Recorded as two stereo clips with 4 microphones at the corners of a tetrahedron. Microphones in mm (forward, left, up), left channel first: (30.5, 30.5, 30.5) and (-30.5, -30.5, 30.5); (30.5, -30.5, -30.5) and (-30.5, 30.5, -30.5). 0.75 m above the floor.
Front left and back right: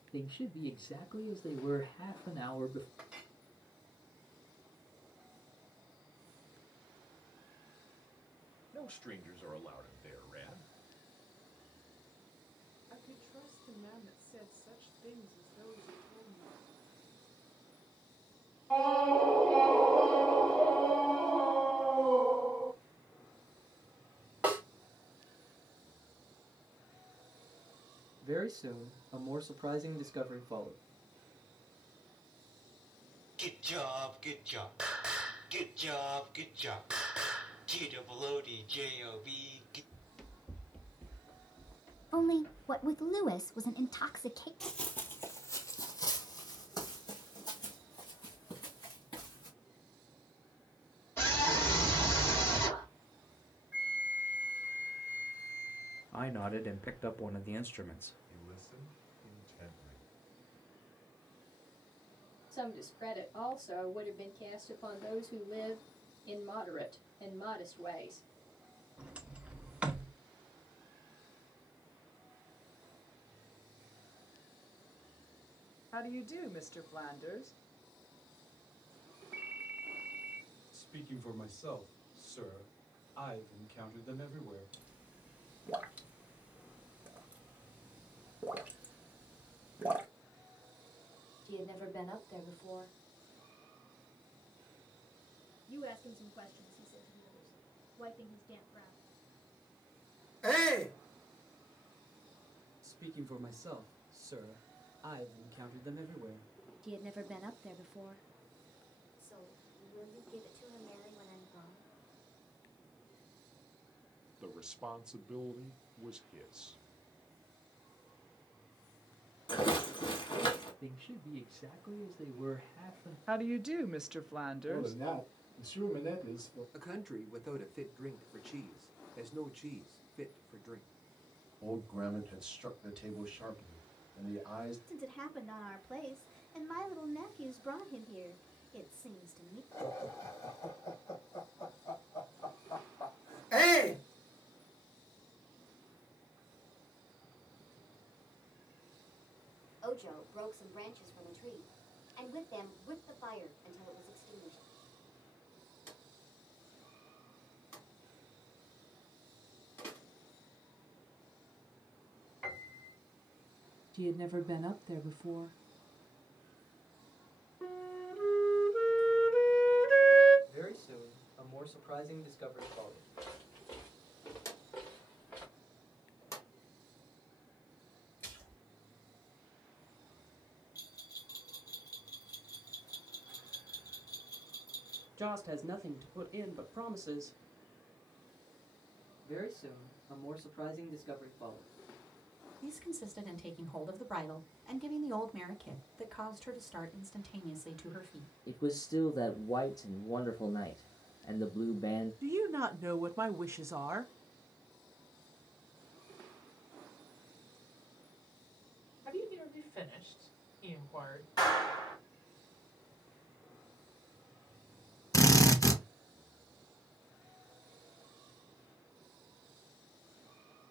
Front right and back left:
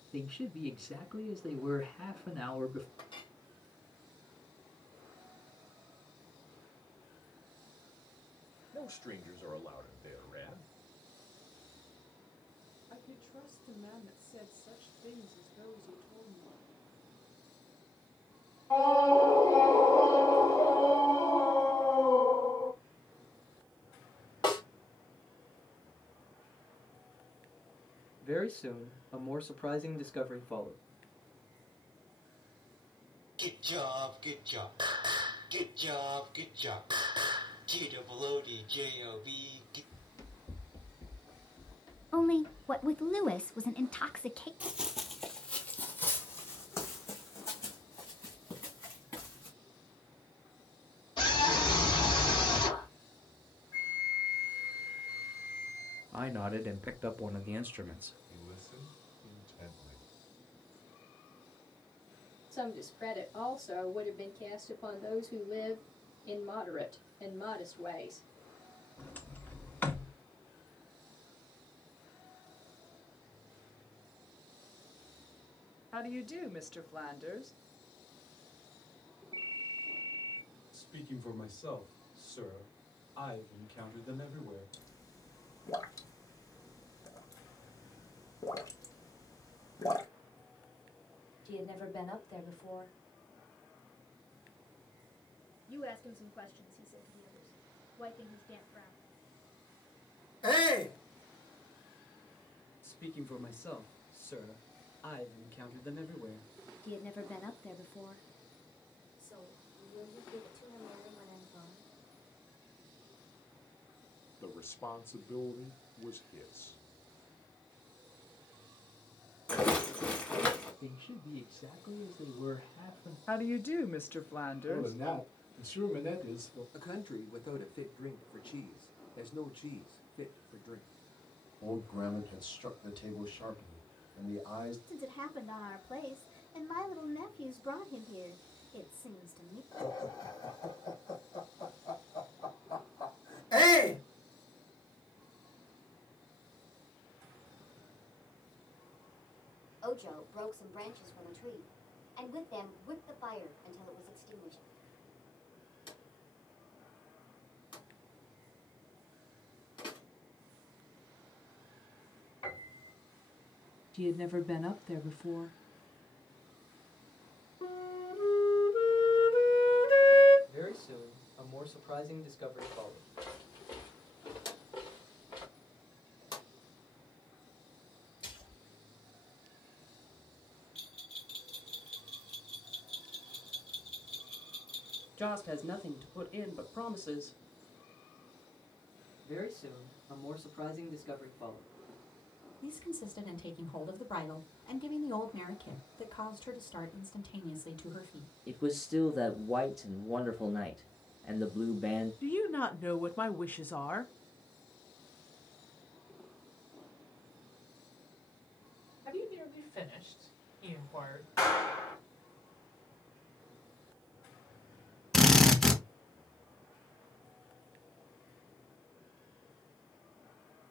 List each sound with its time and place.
0.1 s a man speaking: 35° left, 1.3 m
3.0 s a clink: 55° right, 1.0 m
8.7 s a man speaking: 25° right, 1.2 m
12.9 s a woman speaking: 25° right, 3 m
18.7 s a scream: 30° right, 0.9 m
24.4 s a snare drum: 65° right, 1.6 m
28.2 s a man speaking: 115° right, 1.2 m
33.4 s singing: 145° left, 0.7 m
39.9 s running footsteps: 45° right, 0.8 m; by 43.1 s 15° right, 2.5 m
42.1 s a woman speaking: 25° left, 0.6 m
44.6 s running footsteps: 115° left, 0.7 m; by 49.5 s 5° left, 3.5 m
51.2 s a scream: 15° right, 2.5 m
53.7 s a flute: 65° right, 1.3 m
56.1 s a man speaking: 90° left, 0.6 m
58.3 s a man speaking: 25° right, 2.5 m
62.5 s a woman speaking: 5° left, 3 m
69.0 s a sliding door: 80° right, 0.8 m
75.9 s a woman speaking: 45° left, 0.8 m
79.3 s a ringtone: 160° left, 0.5 m
80.7 s a man speaking: 5° right, 2.5 m
84.7 s a pop: 70° right, 0.8 m
91.5 s a woman speaking: 5° right, 3.5 m
95.7 s a woman speaking: 15° left, 2.5 m
100.4 s a shout: 35° right, 1.4 m
102.8 s a man speaking: 100° right, 1.1 m
106.8 s a woman speaking: 65° right, 0.7 m
109.2 s a woman speaking: 20° right, 2.5 m
114.4 s a man speaking: 65° right, 0.7 m
119.5 s a rattle: 25° left, 1.4 m
120.8 s a man speaking: 45° right, 1.0 m
123.3 s a woman speaking: 60° right, 0.6 m
124.7 s a man speaking: 15° left, 2 m
126.7 s a man speaking: 50° right, 1.1 m
131.6 s a man speaking: 55° right, 1.7 m
134.9 s a woman speaking: 35° right, 1.6 m
139.7 s laughter: 10° right, 3.5 m
143.5 s a shout: 30° right, 2 m
149.8 s a woman speaking: 5° right, 4 m
155.9 s a drawer: 15° right, 3 m
162.4 s a piano: 35° right, 2.5 m
163.9 s a woman speaking: 125° right, 1.0 m
167.6 s a flute: 35° right, 0.8 m
170.5 s a man speaking: 15° right, 3.5 m
172.6 s footsteps: 5° left, 1.8 m; by 175.4 s 15° right, 3.5 m
174.4 s a drawer: 10° right, 1.6 m
178.2 s a splash: 20° right, 3 m
180.8 s a bell: 40° left, 1.1 m
185.2 s a woman speaking: 100° right, 1.3 m
189.2 s a man speaking: 10° left, 2.5 m
192.6 s a woman speaking: 45° right, 1.8 m
198.5 s a man speaking: 50° left, 0.5 m
202.2 s a woman speaking: 100° right, 0.6 m
209.1 s a woman speaking: 15° right, 3.5 m
211.4 s a clap: 5° left, 3.5 m
215.1 s a drill: 40° left, 0.7 m